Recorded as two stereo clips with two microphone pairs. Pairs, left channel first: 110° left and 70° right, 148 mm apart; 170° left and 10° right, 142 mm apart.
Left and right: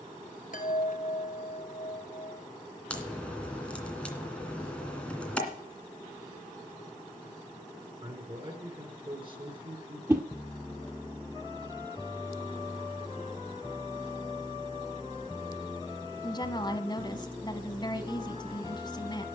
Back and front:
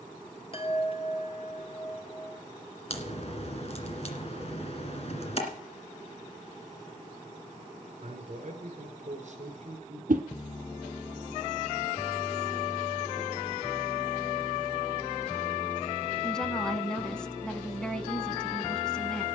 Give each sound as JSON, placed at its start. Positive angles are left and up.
{"t": 0.5, "sound": "a chime", "azimuth_deg": 125, "distance_m": 1.3}
{"t": 2.9, "sound": "a crack", "azimuth_deg": -170, "distance_m": 2.0}
{"t": 8.0, "sound": "a man speaking", "azimuth_deg": -25, "distance_m": 2.5}
{"t": 10.1, "sound": "a whoosh", "azimuth_deg": 0, "distance_m": 1.6}
{"t": 16.2, "sound": "a woman speaking", "azimuth_deg": 90, "distance_m": 1.1}